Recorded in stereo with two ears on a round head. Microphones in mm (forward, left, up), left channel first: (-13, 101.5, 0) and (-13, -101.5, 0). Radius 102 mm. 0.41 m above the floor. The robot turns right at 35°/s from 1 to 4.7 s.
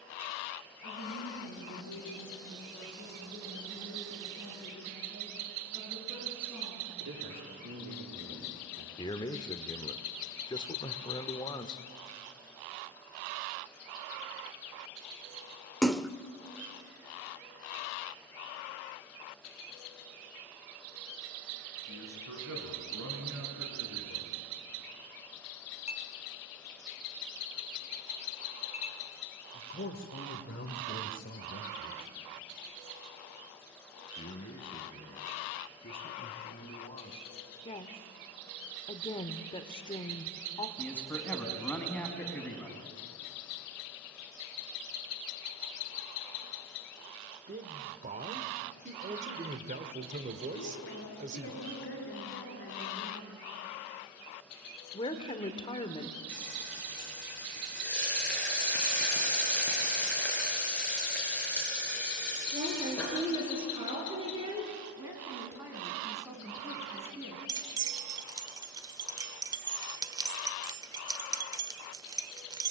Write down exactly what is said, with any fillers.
You hear me? Said Gimlet. Just what my friend wants. He is forever running after everybody. Of course, Farmer Brown's boy saw that. Here he is again. Just what my friend wants. Yes. Again, that strange. He is forever running after everybody. Goodbye? He answered in a doubtful tone of voice as he... Where can retirement... Yes, I see Missus Carlton again? Where can retirement be so complete as here?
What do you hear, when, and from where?
0.8 s a woman speaking: 60° left, 7 m; by 6.9 s 170° right, 7 m
7.0 s a man speaking: 75° right (ahead or behind), 7.5 m
9.0 s a man speaking: 20° left (ahead or behind), 0.9 m
15.8 s a splash: 5° left (ahead or behind), 0.5 m
21.9 s a man speaking: 75° right (ahead or behind), 6.5 m
25.9 s a clink: 30° left (ahead or behind), 2.5 m
29.5 s a man speaking: 40° left (ahead or behind), 1.6 m
34.2 s a man speaking: 25° left (ahead or behind), 2.5 m
37.6 s a woman speaking: 25° left (ahead or behind), 0.9 m
40.8 s a man speaking: 5° left (ahead or behind), 2.5 m
47.5 s a man speaking: 35° right (ahead or behind), 1.4 m
50.5 s a woman speaking: 55° left (ahead or behind), 7 m
54.9 s a woman speaking: 20° left (ahead or behind), 1.3 m
56.3 s frying: 5° left (ahead or behind), 6 m
62.5 s a woman speaking: 20° right (ahead or behind), 6 m
65.0 s a woman speaking: 15° right (ahead or behind), 4 m
67.5 s keys jangling: 20° right (ahead or behind), 0.9 m